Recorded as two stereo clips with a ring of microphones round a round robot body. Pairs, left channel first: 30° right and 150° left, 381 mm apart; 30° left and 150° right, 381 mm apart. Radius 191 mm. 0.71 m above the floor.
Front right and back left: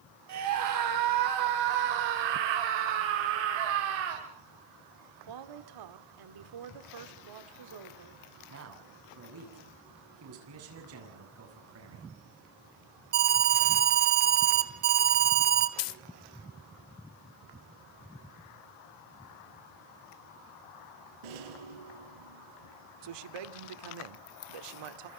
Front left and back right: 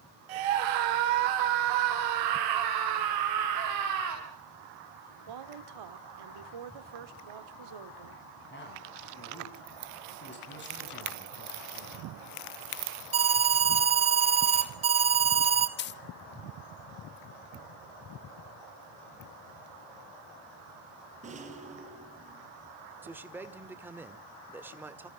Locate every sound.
0.3 s a scream: 160° right, 3 m; by 4.2 s 165° left, 4.5 m
5.3 s a woman speaking: 175° right, 2.5 m
8.5 s a man speaking: 95° left, 8 m
13.1 s an alarm: 160° left, 1.4 m
15.8 s a dropped coin: 30° right, 0.6 m
21.2 s a rattle: 135° left, 3.5 m
23.0 s a man speaking: 125° left, 1.7 m